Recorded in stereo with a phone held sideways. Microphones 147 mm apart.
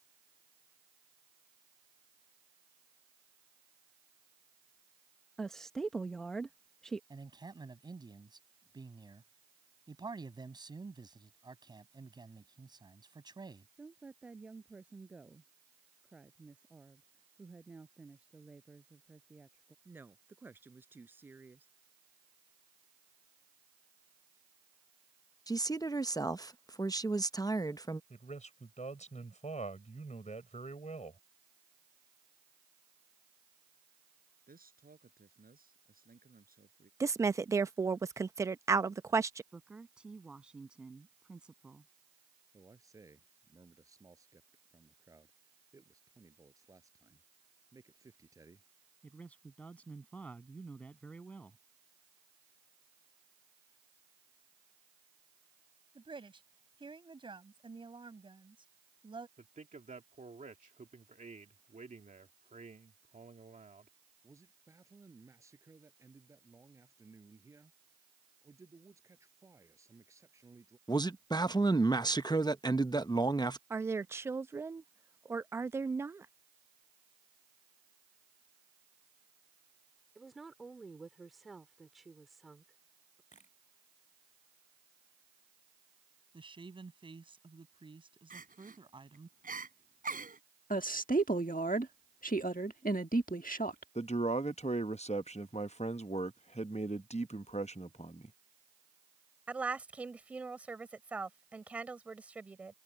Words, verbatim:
A stable yard? She... An encampment of Indians being near, a party of them soon visited our camp and began making signs for trade. Don't let that young person go, cried Miss Arb, who had now finished the labors of her theatrical... No, the question was too serious. She seated herself, for she was tired from... It rests with Dodson and Fogg, you know that very well. This talkativeness, as Lincoln himself... This method, therefore, was considered out of the question. Booker T. Washington, Principal. Oh, I say, murmured a small skeptic from the crowd. It was twenty bullets last time. Make it fifty, Teddy. It rests with Dodson and Fogg, you know that very well. The British, hearing the drums and the alarm guns, lo- But think of that poor wretch hoping for aid, waiting there, praying, calling aloud. Was it battle and massacre that ended that long afternoon here? Or did the woods catch fire some exceptionally... Dr- Was it battle and massacre that ended that long after... Are there children, or are there not? It was not only with herself that she was sunk. The shaven face of the priest is a further item. A stable yard, she uttered in a deeply shocked... The derogatory reception of my friend's work had made a deep impression upon me. At last came the funeral service itself, and candles were distributed.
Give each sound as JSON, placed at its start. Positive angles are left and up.
{"t": 5.4, "sound": "a woman speaking", "side_deg": 5}
{"t": 7.1, "sound": "a man speaking", "side_deg": -30}
{"t": 13.8, "sound": "a woman speaking", "side_deg": -10}
{"t": 19.9, "sound": "a woman speaking", "side_deg": -15}
{"t": 25.5, "sound": "a woman speaking", "side_deg": 25}
{"t": 28.1, "sound": "a man speaking", "side_deg": 55}
{"t": 34.5, "sound": "a man speaking", "side_deg": -80}
{"t": 37.0, "sound": "a woman speaking", "side_deg": -20}
{"t": 39.5, "sound": "a woman speaking", "side_deg": -5}
{"t": 42.5, "sound": "a man speaking", "side_deg": -20}
{"t": 49.0, "sound": "a man speaking", "side_deg": 10}
{"t": 56.0, "sound": "a woman speaking", "side_deg": -35}
{"t": 59.4, "sound": "a man speaking", "side_deg": -60}
{"t": 64.2, "sound": "a man speaking", "side_deg": -20}
{"t": 70.9, "sound": "a man speaking", "side_deg": 30}
{"t": 73.7, "sound": "a woman speaking", "side_deg": -15}
{"t": 80.2, "sound": "a woman speaking", "side_deg": 0}
{"t": 83.3, "sound": "a camera shutter", "side_deg": 55}
{"t": 86.3, "sound": "a woman speaking", "side_deg": -35}
{"t": 88.3, "sound": "crying", "side_deg": -70}
{"t": 90.7, "sound": "a woman speaking", "side_deg": 70}
{"t": 94.0, "sound": "a man speaking", "side_deg": 50}
{"t": 99.5, "sound": "a woman speaking", "side_deg": -10}